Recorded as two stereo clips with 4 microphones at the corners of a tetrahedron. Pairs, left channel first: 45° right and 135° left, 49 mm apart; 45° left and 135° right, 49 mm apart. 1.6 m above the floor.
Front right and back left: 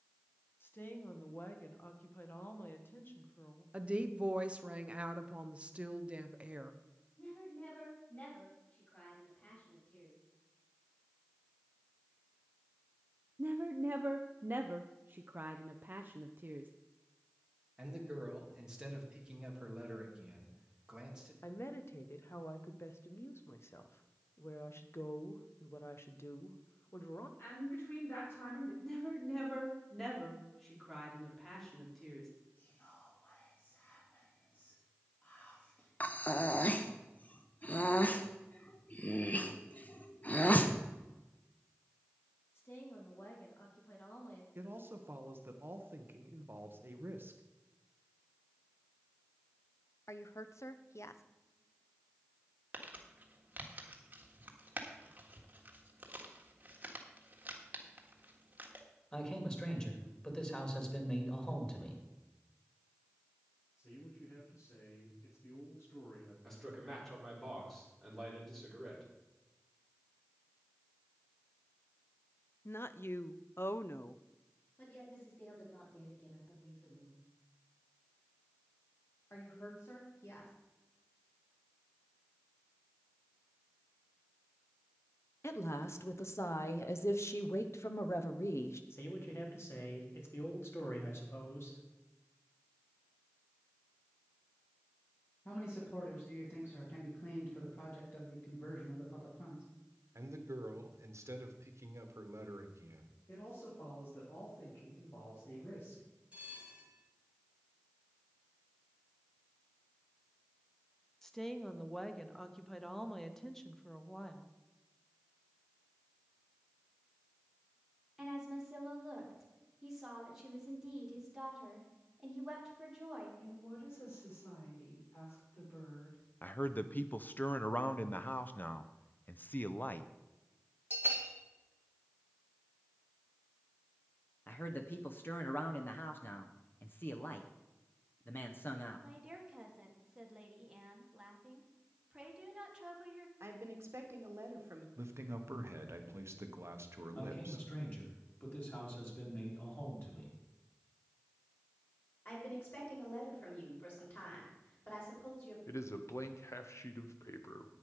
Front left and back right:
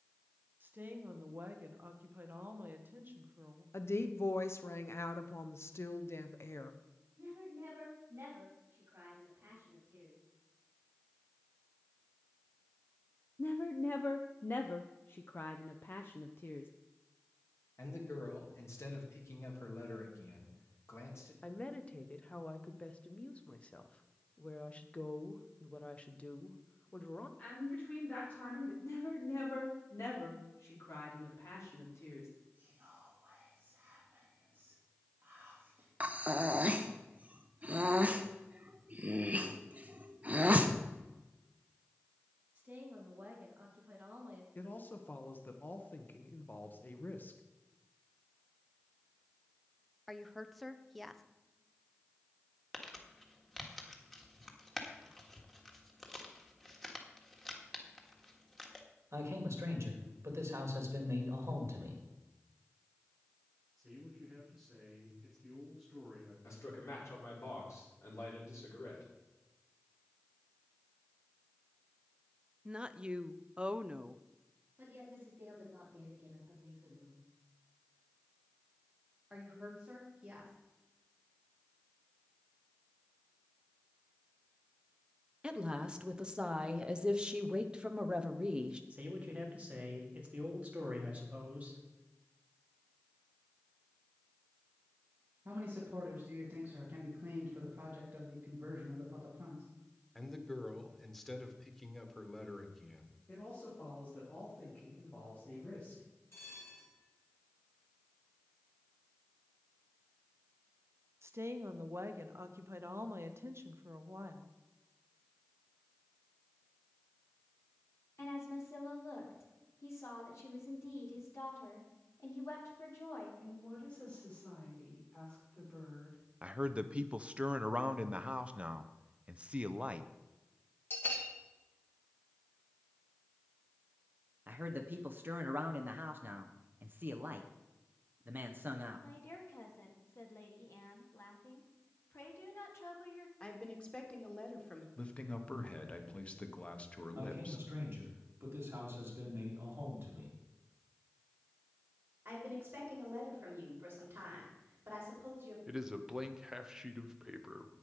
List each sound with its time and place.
0.6 s a woman speaking: 90° right, 1.4 m
3.7 s a woman speaking: 70° left, 0.8 m
7.2 s a woman speaking: 105° right, 5 m
13.4 s a woman speaking: 85° left, 0.6 m
17.8 s a man speaking: 60° left, 2.5 m
21.4 s a woman speaking: 20° right, 1.0 m
27.4 s a woman speaking: 10° right, 6.5 m
28.8 s a woman speaking: 40° left, 4 m
32.5 s whispering: 90° right, 3 m
36.0 s breathing: 90° right, 0.8 m
42.5 s a woman speaking: 80° right, 3 m
44.5 s a man speaking: 95° left, 1.0 m
50.1 s a woman speaking: 45° right, 0.7 m
52.7 s crumpling: 120° left, 1.4 m
59.1 s a man speaking: 120° right, 2.5 m
63.8 s a man speaking: 55° right, 6.5 m
66.4 s a man speaking: 40° left, 4.5 m
72.7 s a woman speaking: 70° right, 0.5 m
74.8 s a woman speaking: 90° right, 4.5 m
79.3 s a woman speaking: 65° right, 2.5 m
85.4 s a woman speaking: 65° right, 1.0 m
88.9 s a man speaking: 75° right, 2.5 m
95.5 s a man speaking: 80° right, 2.5 m
100.2 s a man speaking: 130° left, 1.4 m
103.3 s a man speaking: 15° right, 4 m
106.3 s a bell: 75° left, 3 m
111.2 s a woman speaking: 125° right, 1.0 m
118.2 s a woman speaking: 55° left, 4 m
123.4 s a woman speaking: 20° right, 6.5 m
126.4 s a man speaking: 80° right, 0.5 m
130.9 s a bell: 90° left, 1.6 m
134.5 s a man speaking: 90° right, 0.8 m
139.0 s a woman speaking: 60° left, 2 m
143.4 s a woman speaking: 110° left, 1.9 m
145.0 s a man speaking: 110° left, 1.2 m
147.2 s a man speaking: 95° right, 3.5 m
152.2 s a woman speaking: 90° right, 5.5 m
155.7 s a man speaking: 55° right, 1.0 m